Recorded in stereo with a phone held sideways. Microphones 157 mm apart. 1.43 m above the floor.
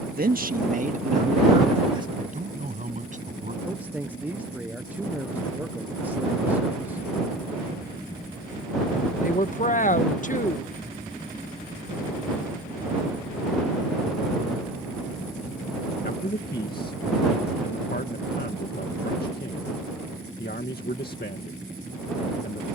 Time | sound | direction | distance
0.1 | a man speaking | 70° right (ahead or behind) | ?
2.2 | a man speaking | 50° right (ahead or behind) | ?
3.6 | a man speaking | 10° right (ahead or behind) | ?
9.1 | a woman speaking | 55° left (ahead or behind) | ?
16.0 | a man speaking | 80° left | ?